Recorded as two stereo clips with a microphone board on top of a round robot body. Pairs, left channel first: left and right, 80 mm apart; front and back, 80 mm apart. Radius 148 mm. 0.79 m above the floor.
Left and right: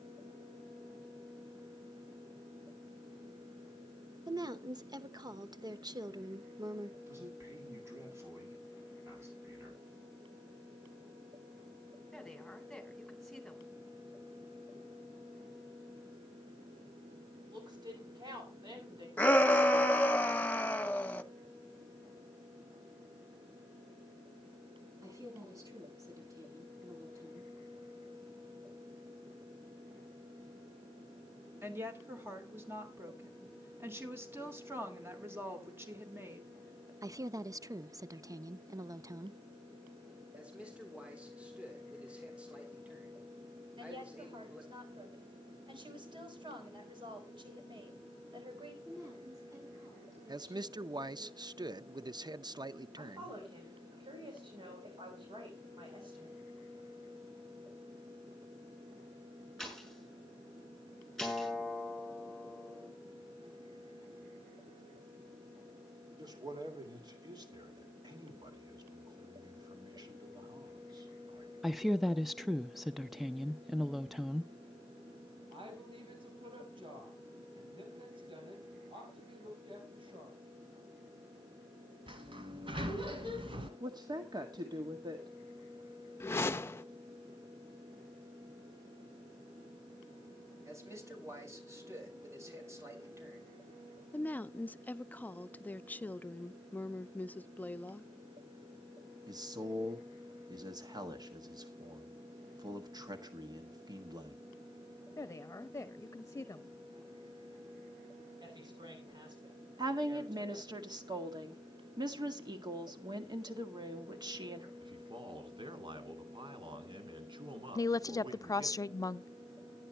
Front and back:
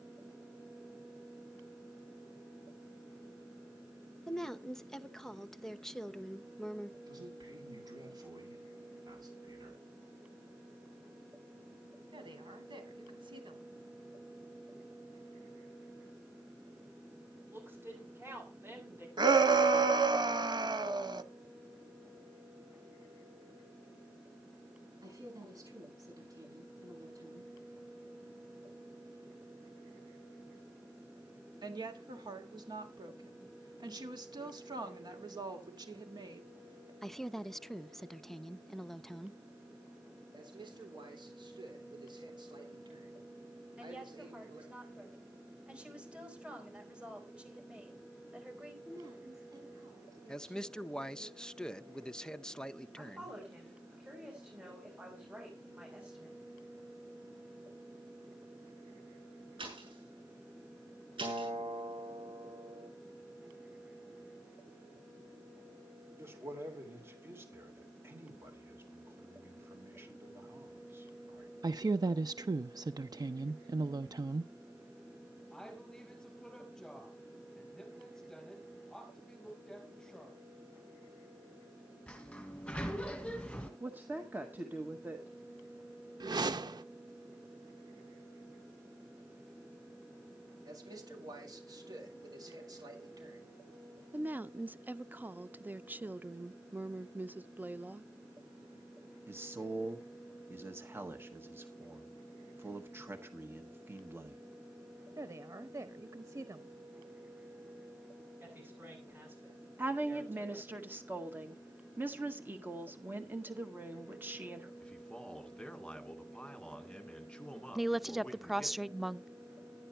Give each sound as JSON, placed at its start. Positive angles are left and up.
{"t": 4.3, "sound": "a woman speaking", "azimuth_deg": -85, "distance_m": 1.2}
{"t": 7.1, "sound": "a man speaking", "azimuth_deg": -150, "distance_m": 8.5}
{"t": 12.1, "sound": "a woman speaking", "azimuth_deg": 175, "distance_m": 3.5}
{"t": 17.5, "sound": "a woman speaking", "azimuth_deg": -120, "distance_m": 7.0}
{"t": 19.2, "sound": "a shout", "azimuth_deg": 160, "distance_m": 1.5}
{"t": 25.0, "sound": "a woman speaking", "azimuth_deg": -140, "distance_m": 9.0}
{"t": 31.6, "sound": "a woman speaking", "azimuth_deg": -150, "distance_m": 3.0}
{"t": 37.0, "sound": "a woman speaking", "azimuth_deg": -85, "distance_m": 0.7}
{"t": 40.3, "sound": "a man speaking", "azimuth_deg": -165, "distance_m": 3.0}
{"t": 43.8, "sound": "a woman speaking", "azimuth_deg": -105, "distance_m": 4.5}
{"t": 48.9, "sound": "a woman speaking", "azimuth_deg": -135, "distance_m": 7.5}
{"t": 50.3, "sound": "a man speaking", "azimuth_deg": -80, "distance_m": 0.6}
{"t": 53.0, "sound": "a woman speaking", "azimuth_deg": -110, "distance_m": 5.0}
{"t": 59.6, "sound": "a pop", "azimuth_deg": 180, "distance_m": 6.5}
{"t": 61.2, "sound": "a guitar", "azimuth_deg": 180, "distance_m": 1.8}
{"t": 66.2, "sound": "a man speaking", "azimuth_deg": -120, "distance_m": 3.0}
{"t": 71.6, "sound": "a woman speaking", "azimuth_deg": 180, "distance_m": 0.6}
{"t": 75.5, "sound": "a woman speaking", "azimuth_deg": -85, "distance_m": 4.5}
{"t": 82.1, "sound": "a sliding door", "azimuth_deg": -80, "distance_m": 2.0}
{"t": 83.8, "sound": "a woman speaking", "azimuth_deg": -115, "distance_m": 1.6}
{"t": 86.2, "sound": "a whoosh", "azimuth_deg": 150, "distance_m": 0.7}
{"t": 90.7, "sound": "a man speaking", "azimuth_deg": -145, "distance_m": 5.0}
{"t": 94.1, "sound": "a woman speaking", "azimuth_deg": 135, "distance_m": 0.7}
{"t": 99.3, "sound": "a man speaking", "azimuth_deg": -120, "distance_m": 1.4}
{"t": 105.2, "sound": "a woman speaking", "azimuth_deg": 140, "distance_m": 0.9}
{"t": 108.4, "sound": "a man speaking", "azimuth_deg": -115, "distance_m": 9.0}
{"t": 109.8, "sound": "a woman speaking", "azimuth_deg": -115, "distance_m": 2.0}
{"t": 114.8, "sound": "a man speaking", "azimuth_deg": -80, "distance_m": 2.5}
{"t": 117.8, "sound": "a woman speaking", "azimuth_deg": 95, "distance_m": 0.6}